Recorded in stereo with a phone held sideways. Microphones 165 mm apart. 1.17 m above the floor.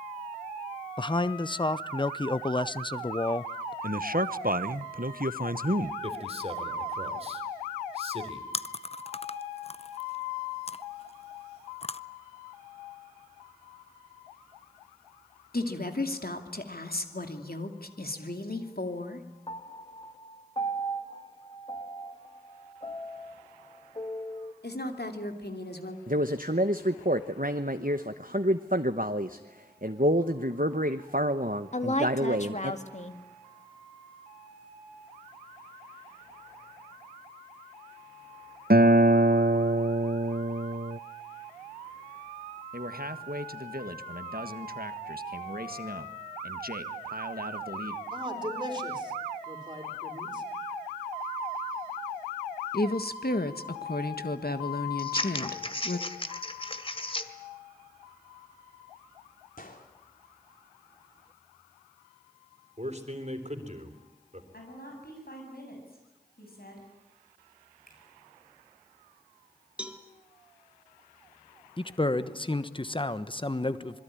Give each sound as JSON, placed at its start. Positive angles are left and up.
{"t": 1.0, "sound": "a man speaking", "side_deg": 30, "distance_m": 0.6}
{"t": 3.8, "sound": "a man speaking", "side_deg": -60, "distance_m": 0.9}
{"t": 6.0, "sound": "a man speaking", "side_deg": -35, "distance_m": 3.0}
{"t": 8.5, "sound": "chewing", "side_deg": 40, "distance_m": 0.6}
{"t": 15.5, "sound": "a woman speaking", "side_deg": 65, "distance_m": 2.5}
{"t": 19.5, "sound": "a piano", "side_deg": 30, "distance_m": 1.4}
{"t": 24.6, "sound": "a woman speaking", "side_deg": 80, "distance_m": 3.0}
{"t": 26.1, "sound": "a man speaking", "side_deg": -55, "distance_m": 0.9}
{"t": 31.7, "sound": "a woman speaking", "side_deg": 45, "distance_m": 2.5}
{"t": 38.7, "sound": "a guitar", "side_deg": -65, "distance_m": 0.7}
{"t": 42.7, "sound": "a man speaking", "side_deg": -65, "distance_m": 1.6}
{"t": 48.1, "sound": "a man speaking", "side_deg": -30, "distance_m": 4.0}
{"t": 52.7, "sound": "a woman speaking", "side_deg": 70, "distance_m": 1.6}
{"t": 55.0, "sound": "scissors", "side_deg": 30, "distance_m": 1.6}
{"t": 59.6, "sound": "a gunshot", "side_deg": 60, "distance_m": 3.5}
{"t": 62.8, "sound": "a man speaking", "side_deg": -45, "distance_m": 3.5}
{"t": 64.5, "sound": "a woman speaking", "side_deg": 65, "distance_m": 8.5}
{"t": 67.9, "sound": "a finger snap", "side_deg": 55, "distance_m": 7.0}
{"t": 69.8, "sound": "a cowbell", "side_deg": -10, "distance_m": 1.7}
{"t": 71.8, "sound": "a man speaking", "side_deg": 30, "distance_m": 1.2}